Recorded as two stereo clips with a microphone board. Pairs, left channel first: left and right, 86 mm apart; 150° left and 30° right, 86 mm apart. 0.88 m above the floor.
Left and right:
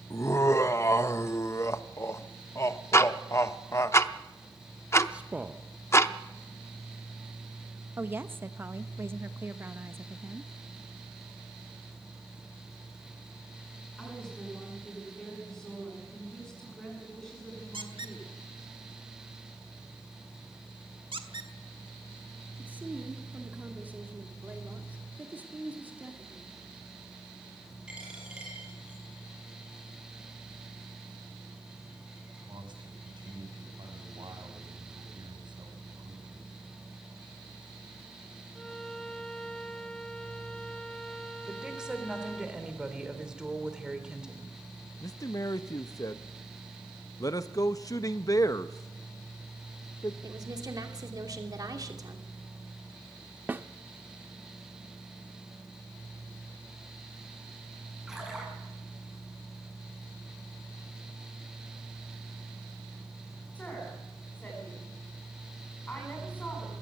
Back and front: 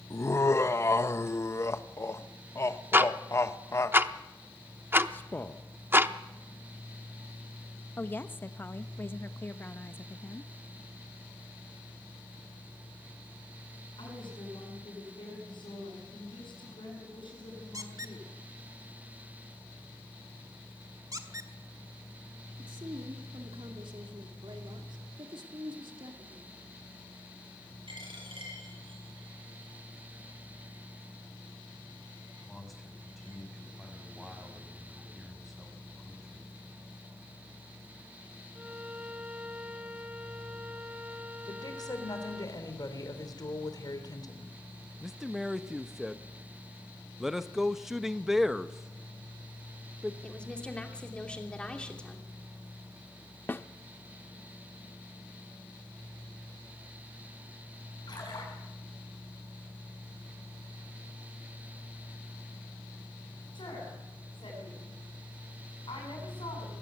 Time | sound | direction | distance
0.1 | laughter | 120° left | 0.9 m
2.9 | ticking | 35° left | 0.7 m
5.1 | a man speaking | 155° right | 0.7 m
8.0 | a woman speaking | 150° right | 0.8 m
14.0 | a woman speaking | 170° left | 7.5 m
17.7 | a squeak | 75° right | 1.6 m
22.6 | a woman speaking | 20° right | 2.5 m
27.9 | a dropped coin | 15° right | 6 m
32.5 | a man speaking | 120° right | 5.5 m
38.5 | a violin | 20° left | 0.8 m
41.5 | a woman speaking | 170° right | 3 m
45.0 | a man speaking | 55° left | 0.8 m
50.2 | a woman speaking | 130° right | 2.5 m
53.5 | a snare drum | 150° right | 0.6 m
58.1 | a splash | 175° right | 6.5 m
63.5 | a woman speaking | 160° left | 7.5 m